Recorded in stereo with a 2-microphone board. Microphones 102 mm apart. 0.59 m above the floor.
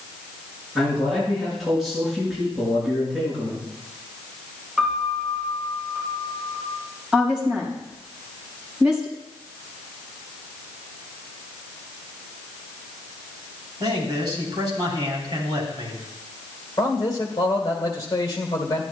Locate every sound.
0.8 s a man speaking: centre (ahead or behind), 7.5 m
4.8 s a piano: 5° right (ahead or behind), 4 m
7.1 s a woman speaking: 5° right (ahead or behind), 4 m
13.8 s a man speaking: 40° right (ahead or behind), 3.5 m
16.8 s a man speaking: 40° left (ahead or behind), 2.5 m